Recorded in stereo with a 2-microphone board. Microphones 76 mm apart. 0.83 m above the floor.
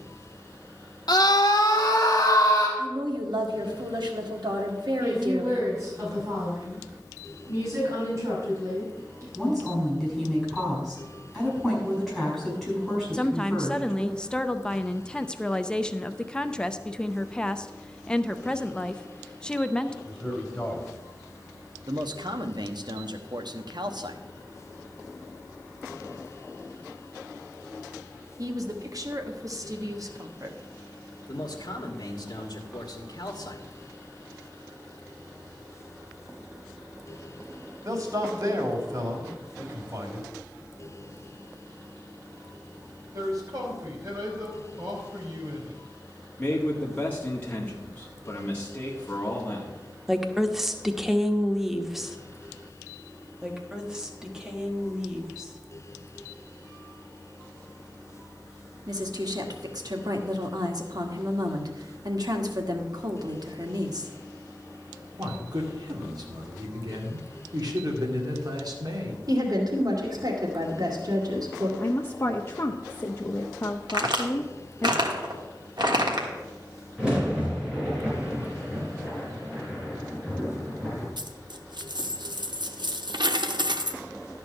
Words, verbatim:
I know you love your foolish little daughter very dearly. Words of the following. Music uninterruptedly. Once only did he make pause, at a point where the tracks of two horses Sometimes converged. Suddenly, startled by an intense realization of the contrast between her past and her present life, she would mention. It was very dark. The most common vein stones are quartz and calcite. He was the picture of fastidious comfort. The most common vein stones are quartz and calcite. They'll stop there, old fellow. You can find it. There is coffee. Can I offer you it? Made with the best intentions, but a mistake for all that. Like Earth's decaying leaves. Like Earth's decaying leaves. Missus Touchette fixed her bright little eyes upon him a moment, and transferred them coldly to her niece. Why, good heavens, Mother, he began. We should have been in it last May. He had been too much expected by the best judges. For I must buy a trunk, said Juliet Cloud thoughtfully.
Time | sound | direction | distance
1.1 | a scream | 60° left (ahead or behind) | 1.0 m
2.8 | a woman speaking | 75° right (ahead or behind) | 1.8 m
5.0 | a woman speaking | 40° right (ahead or behind) | 5.5 m
9.3 | a woman speaking | 5° right (ahead or behind) | 6 m
13.1 | a woman speaking | 15° left (ahead or behind) | 0.6 m
20.1 | a man speaking | 5° left (ahead or behind) | 4 m
21.9 | a man speaking | 70° right (ahead or behind) | 0.9 m
28.4 | a woman speaking | 50° right (ahead or behind) | 1.3 m
31.3 | a man speaking | 65° left (ahead or behind) | 1.4 m
37.9 | a man speaking | 50° right (ahead or behind) | 2.5 m
43.1 | a man speaking | 45° right (ahead or behind) | 4 m
46.4 | a man speaking | 20° left (ahead or behind) | 1.6 m
50.1 | a woman speaking | centre (ahead or behind) | 1.0 m
53.4 | a woman speaking | 10° right (ahead or behind) | 1.7 m
58.9 | a woman speaking | 60° right (ahead or behind) | 1.6 m
65.2 | a man speaking | 60° right (ahead or behind) | 2 m
69.3 | a woman speaking | 55° right (ahead or behind) | 2 m
71.8 | a woman speaking | 35° left (ahead or behind) | 0.7 m
73.9 | a crack | 65° right (ahead or behind) | 1.5 m
77.0 | a crack | 15° right (ahead or behind) | 3.5 m
81.2 | a dropped coin | 75° right (ahead or behind) | 0.7 m